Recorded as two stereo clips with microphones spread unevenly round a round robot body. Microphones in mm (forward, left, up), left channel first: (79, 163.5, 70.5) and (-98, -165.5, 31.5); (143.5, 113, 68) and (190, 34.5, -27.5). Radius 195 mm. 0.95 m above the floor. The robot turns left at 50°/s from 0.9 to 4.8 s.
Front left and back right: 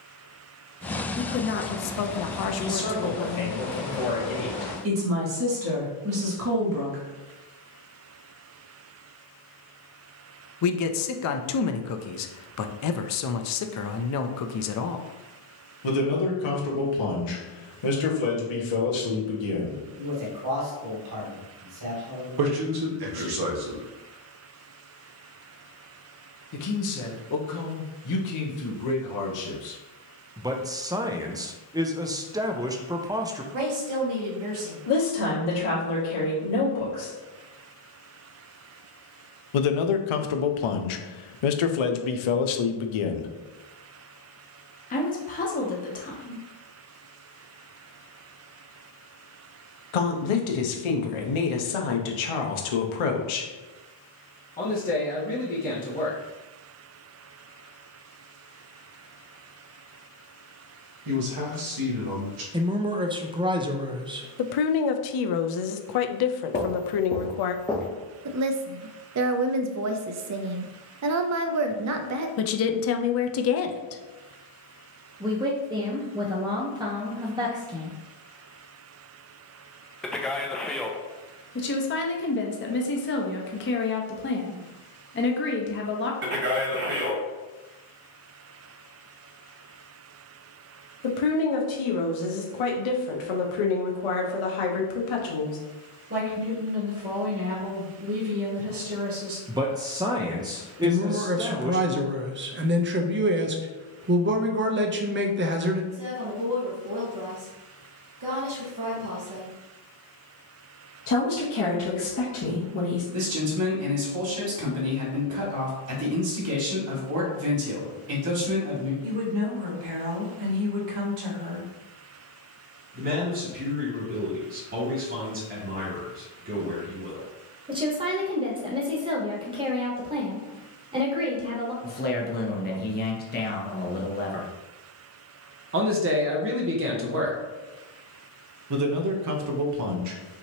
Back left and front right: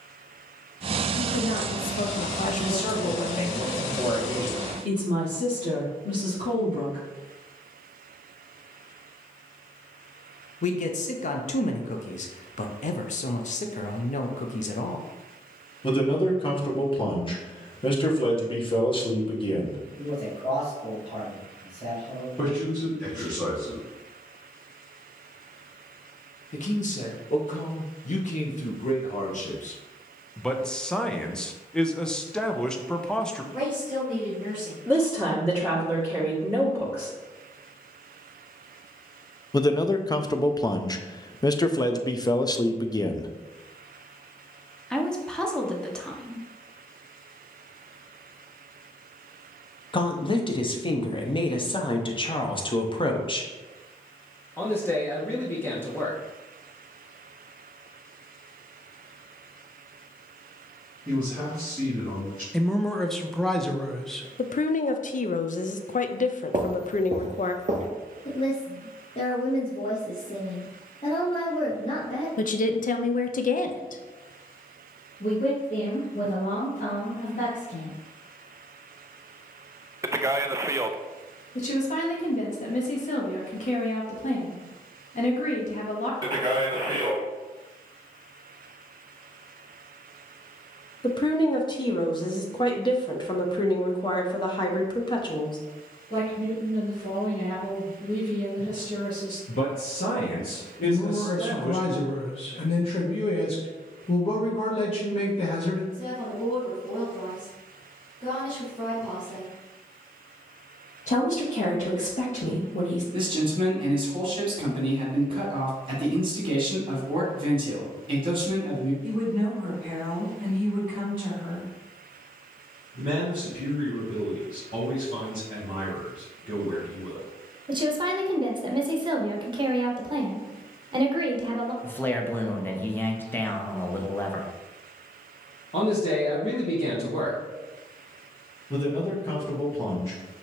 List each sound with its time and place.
1.2 s a woman speaking: 140° left, 0.7 m; by 3.6 s 20° left, 0.7 m
2.6 s a man speaking: 145° left, 1.7 m; by 4.7 s 40° left, 1.7 m
4.8 s a woman speaking: 165° right, 2.5 m
10.6 s a man speaking: 110° left, 0.6 m
15.8 s a man speaking: 65° left, 1.6 m
20.0 s a man speaking: 160° right, 2.5 m
22.4 s a man speaking: 135° right, 1.3 m
26.5 s a man speaking: 80° left, 1.2 m
30.4 s a man speaking: 50° right, 0.5 m
33.5 s a woman speaking: 120° right, 1.8 m
34.9 s a woman speaking: 35° left, 2 m
39.5 s a man speaking: 50° left, 0.7 m
44.9 s a woman speaking: 10° right, 1.2 m
49.9 s a woman speaking: 70° left, 1.1 m
54.6 s a man speaking: 5° right, 1.2 m
61.0 s a man speaking: 125° right, 1.6 m
62.5 s a man speaking: 50° right, 0.5 m
64.4 s a woman speaking: 75° left, 0.6 m
66.5 s footsteps: 10° left, 1.4 m; by 67.9 s 15° right, 0.9 m
68.2 s a woman speaking: 155° right, 0.6 m
72.4 s a woman speaking: 80° left, 0.5 m
75.2 s a woman speaking: straight behind, 0.8 m
80.0 s a man speaking: 30° right, 0.5 m
81.5 s a woman speaking: 125° left, 1.0 m
86.2 s a man speaking: 65° right, 1.6 m
91.0 s a woman speaking: 55° left, 1.0 m
96.1 s a woman speaking: 165° right, 1.8 m
99.5 s a man speaking: 170° left, 0.6 m
100.8 s a man speaking: 150° right, 0.6 m
105.9 s a woman speaking: 150° right, 1.5 m
111.1 s a woman speaking: 115° left, 1.1 m
113.1 s a man speaking: 75° right, 1.7 m
119.0 s a woman speaking: 120° right, 1.7 m
122.9 s a man speaking: straight behind, 1.8 m
127.7 s a woman speaking: 40° right, 1.2 m
131.8 s a man speaking: straight ahead, 1.0 m
135.7 s a man speaking: 155° right, 1.1 m
138.7 s a man speaking: 125° right, 0.9 m